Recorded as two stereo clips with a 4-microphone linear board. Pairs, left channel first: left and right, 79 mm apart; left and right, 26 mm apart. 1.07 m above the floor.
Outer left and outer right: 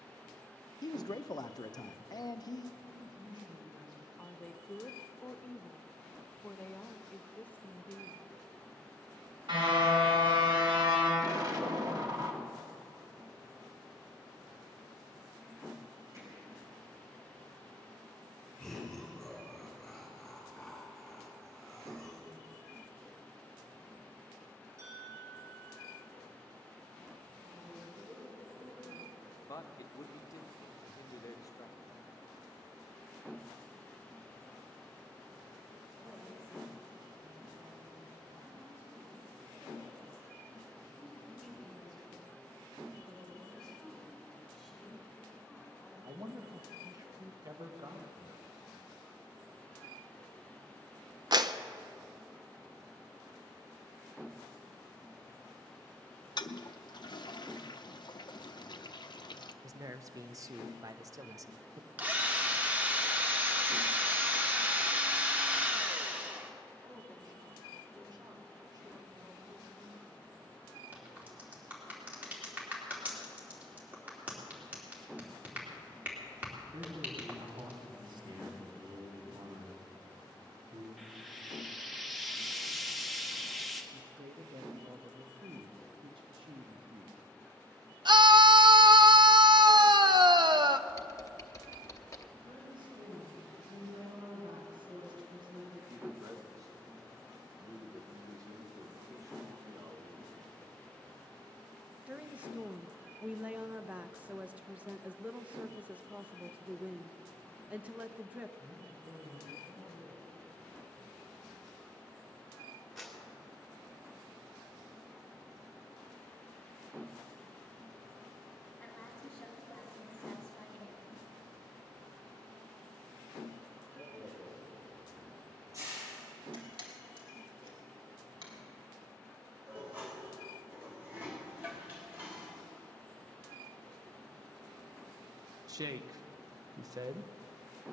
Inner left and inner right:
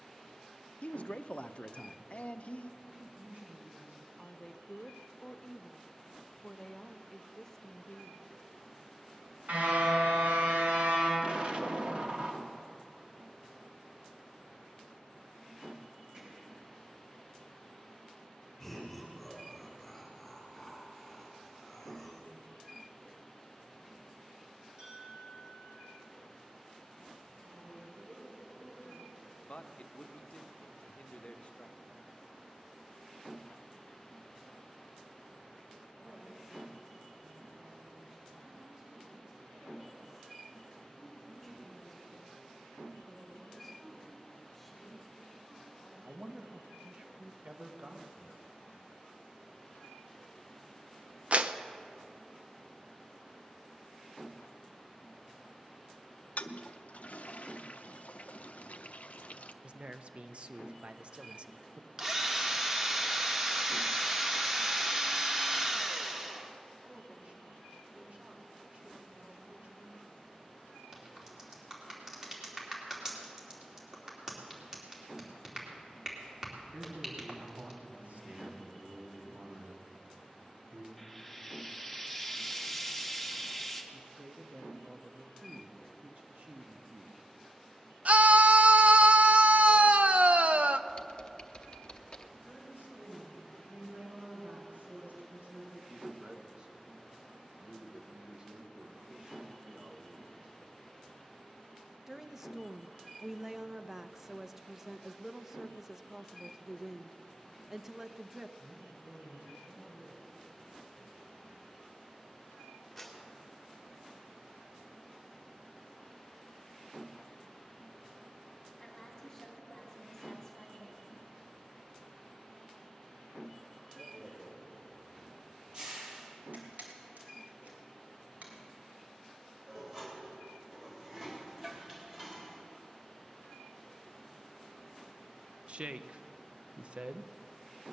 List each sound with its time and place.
0.8 s a man speaking: 50° left (ahead or behind), 0.6 m
2.8 s a woman speaking: 65° right (ahead or behind), 4.5 m
4.2 s a woman speaking: 20° left (ahead or behind), 0.6 m
9.5 s a car horn: 80° right, 4 m
11.2 s an explosion: 45° right (ahead or behind), 1.6 m
16.1 s hammering: 40° right (ahead or behind), 6 m
18.6 s laughter: 10° left (ahead or behind), 3 m
24.8 s a bell: 40° right (ahead or behind), 5.5 m
27.4 s a woman speaking: 55° right (ahead or behind), 5 m
29.5 s a man speaking: 45° left (ahead or behind), 0.8 m
36.0 s a woman speaking: 30° right (ahead or behind), 7.5 m
41.0 s a woman speaking: centre (ahead or behind), 5.5 m
46.0 s a man speaking: 50° right (ahead or behind), 1.5 m
51.3 s a clap: 55° right (ahead or behind), 0.6 m
56.4 s a toilet flushing: 60° left (ahead or behind), 0.5 m
59.6 s a man speaking: 45° right (ahead or behind), 0.7 m
62.0 s a drill: 20° right (ahead or behind), 1.4 m
66.8 s a woman speaking: 55° right (ahead or behind), 2.5 m
70.9 s a crack: 20° right (ahead or behind), 3 m
76.7 s a man speaking: 65° right (ahead or behind), 3.5 m
81.0 s frying: centre (ahead or behind), 1.6 m
83.9 s a woman speaking: 75° right (ahead or behind), 1.0 m
88.0 s a scream: 60° right (ahead or behind), 0.8 m
90.9 s typing on a keyboard: 40° left (ahead or behind), 0.7 m
92.4 s a woman speaking: 75° right (ahead or behind), 5.5 m
95.9 s a man speaking: 45° right (ahead or behind), 1.6 m
102.1 s a woman speaking: 15° right (ahead or behind), 0.7 m
108.6 s a man speaking: 70° right (ahead or behind), 4.5 m
113.0 s a clap: centre (ahead or behind), 2.5 m
118.8 s a woman speaking: 10° left (ahead or behind), 2.5 m
124.0 s a rattle: 40° right (ahead or behind), 6.5 m
126.5 s a camera shutter: 85° right, 3 m
129.7 s dishes clattering: 20° right (ahead or behind), 3 m
135.7 s a woman speaking: 45° right (ahead or behind), 0.6 m